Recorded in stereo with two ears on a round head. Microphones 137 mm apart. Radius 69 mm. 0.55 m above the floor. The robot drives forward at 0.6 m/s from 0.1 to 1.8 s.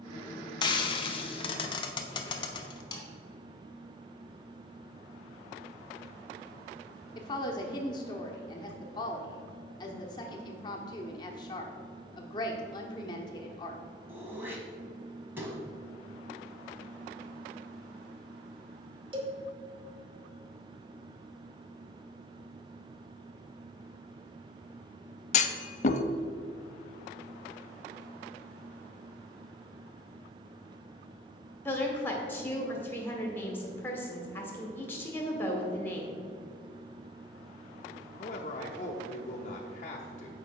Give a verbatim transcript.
It follows a hidden story and has the quality, as the second impromptu in F sharp, of great unpremeditated art. Children collect two or three hundred names of persons, asking each to give a bow with the name. However, I hope we will not have to.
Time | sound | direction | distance
0.6 | frying | 30° left (ahead or behind) | 0.8 m
2.9 | a snare drum | 20° left (ahead or behind) | 1.6 m
7.2 | a woman speaking | 25° left (ahead or behind) | 1.0 m
14.1 | throat clearing | 10° right (ahead or behind) | 1.3 m
19.1 | a cowbell | 35° right (ahead or behind) | 1.3 m
25.3 | a clunk | 45° left (ahead or behind) | 0.5 m
31.6 | a woman speaking | 15° left (ahead or behind) | 1.6 m
38.2 | a man speaking | 50° left (ahead or behind) | 0.9 m